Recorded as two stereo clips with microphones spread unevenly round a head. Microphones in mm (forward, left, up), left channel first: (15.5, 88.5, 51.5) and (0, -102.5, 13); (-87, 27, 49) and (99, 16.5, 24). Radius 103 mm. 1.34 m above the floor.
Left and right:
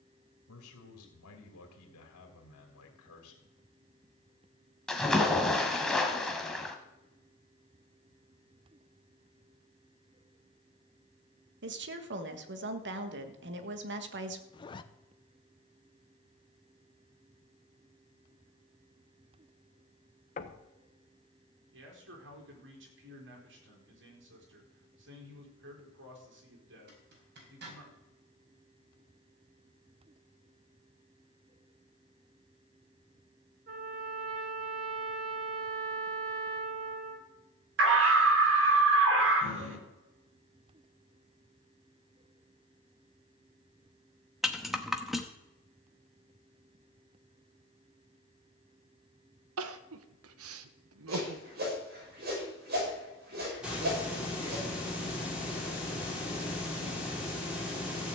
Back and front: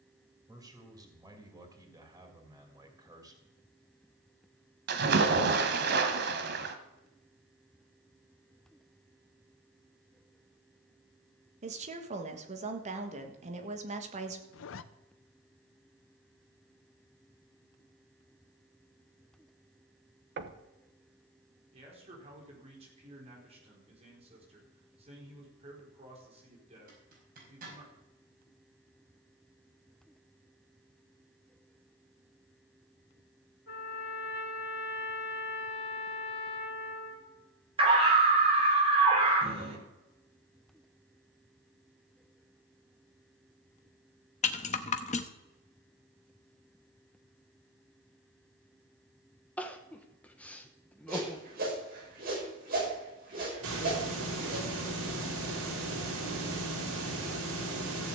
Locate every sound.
0.5 s a man speaking: 70° left, 3 m
4.9 s a splash: 15° left, 1.5 m
11.6 s a woman speaking: 60° right, 1.5 m
14.5 s a zipper: 155° left, 0.7 m
20.4 s knocking: 30° left, 1.1 m
21.7 s a man speaking: 65° right, 4.5 m
26.9 s a zipper: 55° right, 5 m
33.7 s a trumpet: 145° right, 3.5 m
37.8 s a scream: 70° right, 4 m
44.4 s a rattle: 165° left, 0.8 m
49.6 s crying: 100° right, 1.0 m
51.1 s a whoosh: 50° right, 6.5 m
53.6 s a hiss: 10° right, 4 m